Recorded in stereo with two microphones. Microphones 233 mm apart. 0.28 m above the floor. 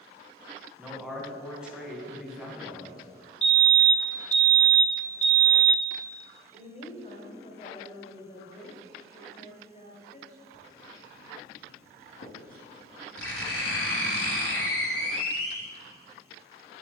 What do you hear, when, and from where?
0.8 s a man speaking: 5° right (ahead or behind), 2.5 m
3.4 s a fire alarm: 30° left (ahead or behind), 2.0 m
6.5 s a woman speaking: 35° left (ahead or behind), 1.6 m
10.5 s writing: 65° left (ahead or behind), 2.5 m